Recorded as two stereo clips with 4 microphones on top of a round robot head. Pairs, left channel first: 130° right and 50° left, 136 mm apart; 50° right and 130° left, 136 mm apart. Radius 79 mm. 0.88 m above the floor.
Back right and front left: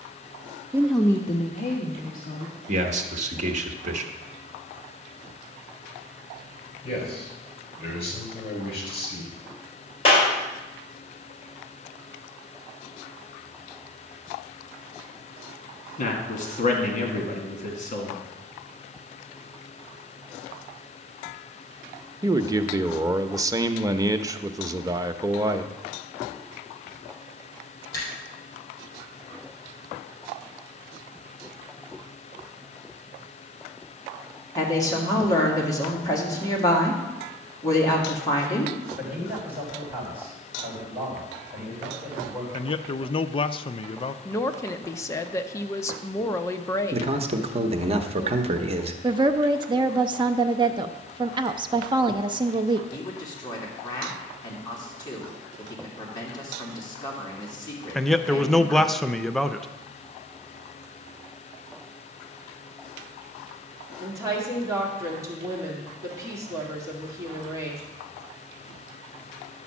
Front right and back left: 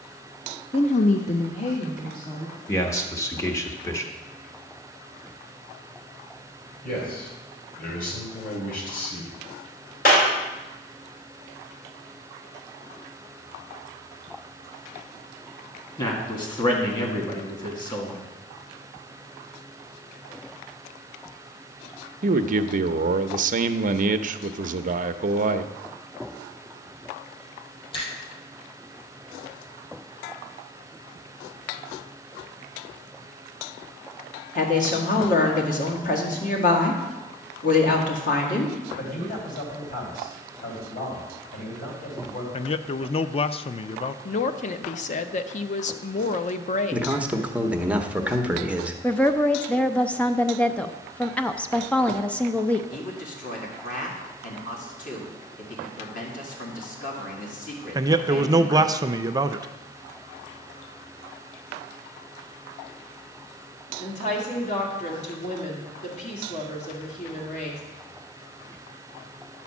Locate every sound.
0.7 s a woman speaking: 10° right, 0.6 m; by 2.6 s 110° right, 2.0 m
2.7 s a man speaking: 15° left, 1.1 m
6.8 s a man speaking: 75° right, 3.5 m
10.1 s a clap: 75° right, 3.5 m
16.0 s a man speaking: 110° right, 1.9 m
22.2 s a man speaking: 115° left, 0.6 m
27.9 s a finger snap: 105° right, 4 m
34.5 s a woman speaking: 60° right, 2.0 m
39.0 s a man speaking: 25° right, 3.5 m
42.5 s a man speaking: 85° right, 0.5 m
44.2 s a woman speaking: 60° right, 0.7 m
46.9 s a man speaking: 50° left, 0.9 m
49.0 s a woman speaking: 20° left, 0.5 m
52.9 s a man speaking: 70° right, 2.5 m
58.0 s a man speaking: 145° left, 0.6 m
64.0 s a woman speaking: 15° right, 2 m